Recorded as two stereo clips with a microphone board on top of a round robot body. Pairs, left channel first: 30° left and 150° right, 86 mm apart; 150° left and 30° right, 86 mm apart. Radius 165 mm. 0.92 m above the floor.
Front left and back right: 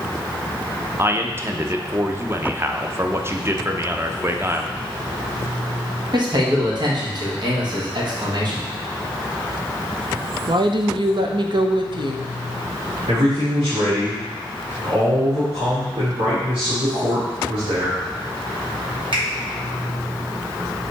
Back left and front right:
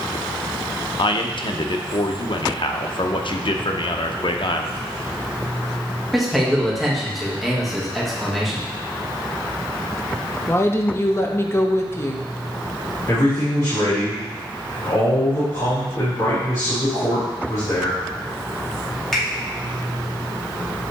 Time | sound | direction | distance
1.0 | a man speaking | 155° left | 0.8 m
6.1 | a man speaking | 120° right | 1.8 m
10.5 | a woman speaking | 155° right | 0.9 m
13.1 | a man speaking | 160° right | 3 m
19.1 | a finger snap | 125° right | 2.5 m